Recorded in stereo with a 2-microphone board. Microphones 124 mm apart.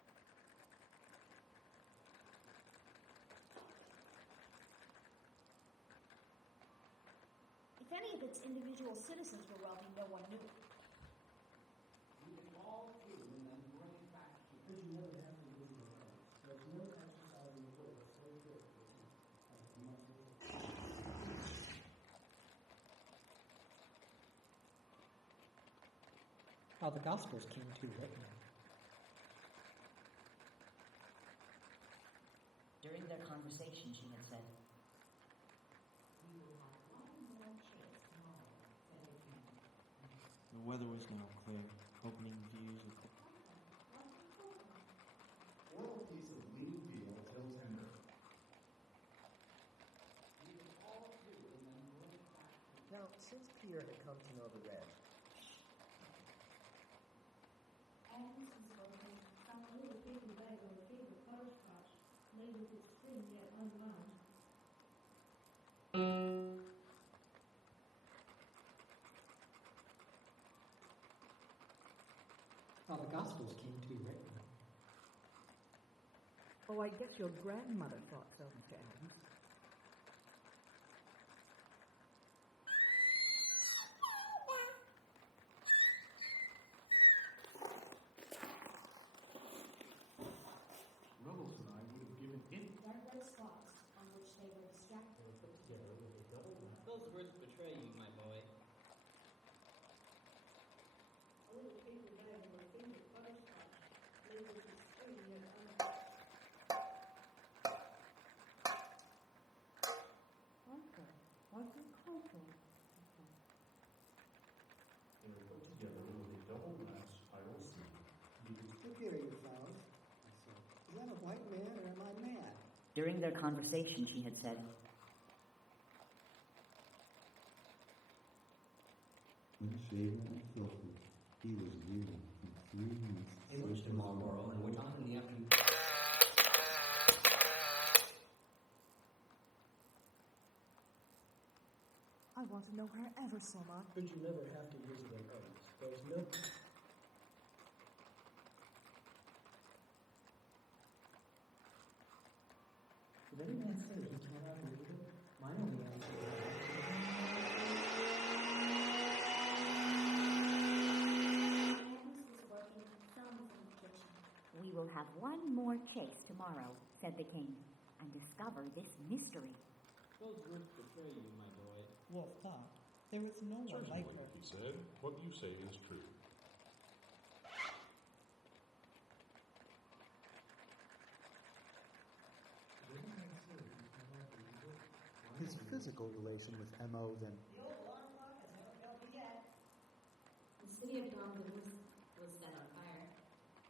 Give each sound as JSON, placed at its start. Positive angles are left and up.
{"t": 3.3, "sound": "running footsteps", "side_deg": -70, "distance_m": 5.0}
{"t": 7.8, "sound": "a woman speaking", "side_deg": -70, "distance_m": 1.2}
{"t": 10.8, "sound": "whispering", "side_deg": 40, "distance_m": 0.6}
{"t": 12.2, "sound": "a man speaking", "side_deg": -15, "distance_m": 5.0}
{"t": 14.7, "sound": "a man speaking", "side_deg": -55, "distance_m": 5.5}
{"t": 20.4, "sound": "a whoosh", "side_deg": 25, "distance_m": 2.5}
{"t": 26.8, "sound": "a man speaking", "side_deg": -55, "distance_m": 0.9}
{"t": 32.8, "sound": "a man speaking", "side_deg": -45, "distance_m": 1.8}
{"t": 36.1, "sound": "a woman speaking", "side_deg": 50, "distance_m": 4.5}
{"t": 40.5, "sound": "a man speaking", "side_deg": 55, "distance_m": 0.8}
{"t": 43.2, "sound": "a woman speaking", "side_deg": -45, "distance_m": 4.5}
{"t": 45.7, "sound": "a man speaking", "side_deg": 30, "distance_m": 4.5}
{"t": 50.4, "sound": "a man speaking", "side_deg": -50, "distance_m": 3.0}
{"t": 52.9, "sound": "a man speaking", "side_deg": -25, "distance_m": 1.1}
{"t": 55.3, "sound": "a squeak", "side_deg": -80, "distance_m": 3.0}
{"t": 58.1, "sound": "a woman speaking", "side_deg": 10, "distance_m": 6.0}
{"t": 59.7, "sound": "a woman speaking", "side_deg": 55, "distance_m": 4.0}
{"t": 65.9, "sound": "a piano", "side_deg": -50, "distance_m": 1.2}
{"t": 72.9, "sound": "a man speaking", "side_deg": -70, "distance_m": 1.6}
{"t": 76.7, "sound": "a woman speaking", "side_deg": -20, "distance_m": 0.7}
{"t": 82.7, "sound": "singing", "side_deg": 50, "distance_m": 0.7}
{"t": 87.4, "sound": "footsteps", "side_deg": 40, "distance_m": 1.5}
{"t": 91.2, "sound": "a man speaking", "side_deg": -10, "distance_m": 2.5}
{"t": 92.7, "sound": "a woman speaking", "side_deg": -60, "distance_m": 5.5}
{"t": 95.2, "sound": "a man speaking", "side_deg": 35, "distance_m": 3.5}
{"t": 96.9, "sound": "a man speaking", "side_deg": -60, "distance_m": 2.0}
{"t": 101.5, "sound": "a woman speaking", "side_deg": -65, "distance_m": 3.5}
{"t": 105.8, "sound": "tapping", "side_deg": -25, "distance_m": 0.7}
{"t": 110.7, "sound": "a woman speaking", "side_deg": 15, "distance_m": 1.2}
{"t": 115.2, "sound": "a man speaking", "side_deg": -55, "distance_m": 4.0}
{"t": 118.8, "sound": "a man speaking", "side_deg": -70, "distance_m": 1.6}
{"t": 123.0, "sound": "a man speaking", "side_deg": -15, "distance_m": 1.2}
{"t": 129.6, "sound": "a man speaking", "side_deg": 70, "distance_m": 1.5}
{"t": 133.5, "sound": "a man speaking", "side_deg": -60, "distance_m": 3.0}
{"t": 135.5, "sound": "a camera shutter", "side_deg": 10, "distance_m": 0.6}
{"t": 142.3, "sound": "a woman speaking", "side_deg": -25, "distance_m": 0.7}
{"t": 143.9, "sound": "a man speaking", "side_deg": -50, "distance_m": 1.5}
{"t": 146.3, "sound": "a clink", "side_deg": -45, "distance_m": 1.2}
{"t": 153.3, "sound": "a man speaking", "side_deg": -45, "distance_m": 3.0}
{"t": 155.9, "sound": "a blender", "side_deg": 5, "distance_m": 5.0}
{"t": 161.8, "sound": "a woman speaking", "side_deg": -75, "distance_m": 3.0}
{"t": 164.5, "sound": "a woman speaking", "side_deg": 15, "distance_m": 0.9}
{"t": 170.2, "sound": "a man speaking", "side_deg": 45, "distance_m": 1.2}
{"t": 172.1, "sound": "a woman speaking", "side_deg": 65, "distance_m": 0.9}
{"t": 173.7, "sound": "a man speaking", "side_deg": 45, "distance_m": 1.1}
{"t": 177.4, "sound": "a zipper", "side_deg": 0, "distance_m": 1.4}
{"t": 182.8, "sound": "a man speaking", "side_deg": -40, "distance_m": 3.0}
{"t": 185.4, "sound": "a man speaking", "side_deg": 30, "distance_m": 0.6}
{"t": 187.5, "sound": "a woman speaking", "side_deg": -60, "distance_m": 7.0}
{"t": 190.6, "sound": "a woman speaking", "side_deg": -55, "distance_m": 4.5}